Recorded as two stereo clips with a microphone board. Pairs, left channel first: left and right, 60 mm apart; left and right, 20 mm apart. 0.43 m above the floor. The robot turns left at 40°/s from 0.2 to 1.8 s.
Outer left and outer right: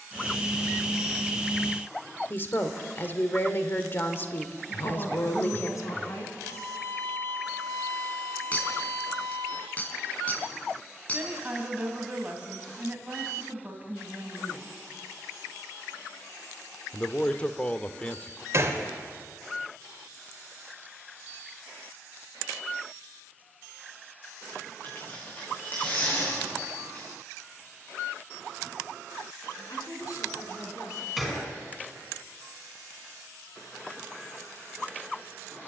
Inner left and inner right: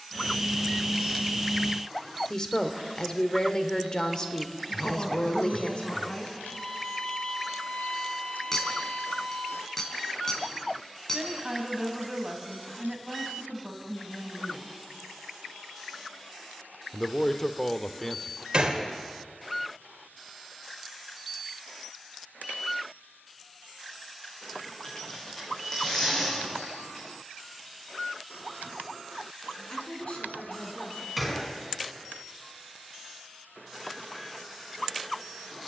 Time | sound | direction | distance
2.3 | a woman speaking | 35° left (ahead or behind) | 1.6 m
4.7 | a woman speaking | 60° left (ahead or behind) | 4 m
6.4 | a violin | 55° left (ahead or behind) | 8 m
8.5 | a clink | 25° left (ahead or behind) | 2.5 m
11.1 | a woman speaking | 20° right (ahead or behind) | 3.5 m
16.9 | a man speaking | 20° left (ahead or behind) | 0.8 m
18.5 | a gunshot | 50° right (ahead or behind) | 2 m
24.8 | tearing paper | 30° left (ahead or behind) | 7.5 m
29.7 | a woman speaking | 65° left (ahead or behind) | 5.5 m
31.2 | a gunshot | centre (ahead or behind) | 4.5 m